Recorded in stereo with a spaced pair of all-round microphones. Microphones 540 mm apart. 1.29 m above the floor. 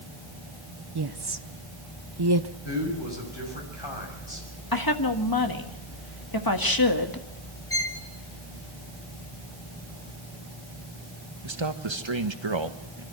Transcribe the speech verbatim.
Yes. He had... Food was of different kinds. I have no money. If I should. We stopped the strange girl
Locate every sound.
0.9 s a woman speaking: 45° right (ahead or behind), 1.0 m
2.6 s a man speaking: 50° left (ahead or behind), 6 m
4.7 s a woman speaking: 40° left (ahead or behind), 1.6 m
7.7 s a violin: 25° left (ahead or behind), 2 m
11.4 s a man speaking: 55° right (ahead or behind), 1.5 m